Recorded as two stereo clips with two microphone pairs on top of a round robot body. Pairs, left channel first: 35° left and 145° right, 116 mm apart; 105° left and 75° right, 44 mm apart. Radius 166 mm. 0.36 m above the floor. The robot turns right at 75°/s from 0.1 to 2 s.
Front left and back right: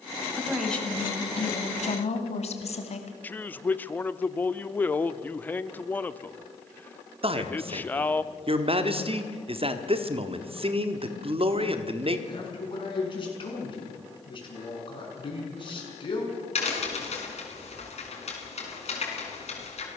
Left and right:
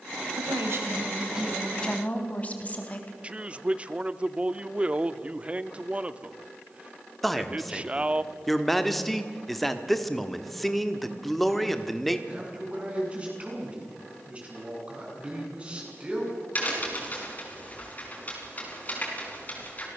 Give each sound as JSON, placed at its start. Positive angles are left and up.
{"t": 0.3, "sound": "a woman speaking", "azimuth_deg": -75, "distance_m": 3.0}
{"t": 3.2, "sound": "a man speaking", "azimuth_deg": -15, "distance_m": 1.0}
{"t": 7.2, "sound": "a man speaking", "azimuth_deg": -170, "distance_m": 1.6}
{"t": 12.3, "sound": "a man speaking", "azimuth_deg": -10, "distance_m": 7.0}
{"t": 16.6, "sound": "a crack", "azimuth_deg": 55, "distance_m": 5.0}